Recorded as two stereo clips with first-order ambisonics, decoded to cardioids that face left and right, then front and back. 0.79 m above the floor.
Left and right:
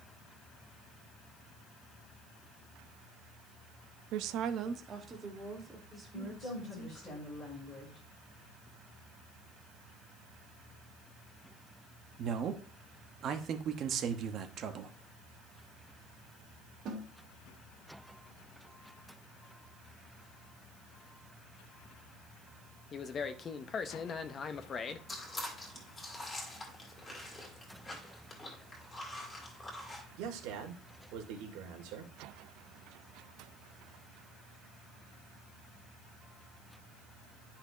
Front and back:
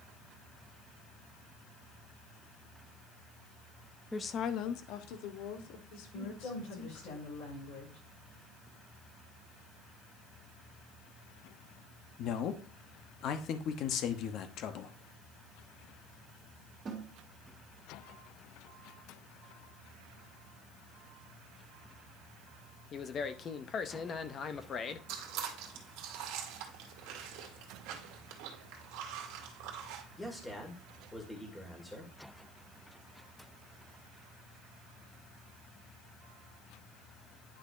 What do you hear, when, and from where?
4.1 s a woman speaking: 85° right, 0.6 m; by 7.1 s 5° right, 3.5 m
6.1 s a woman speaking: 20° left, 6.5 m
12.2 s a man speaking: 40° right, 1.0 m
16.9 s a snare drum: 125° right, 1.8 m
22.9 s a man speaking: 45° left, 0.6 m
25.1 s chewing: 165° left, 2.0 m
30.2 s a man speaking: 85° right, 2 m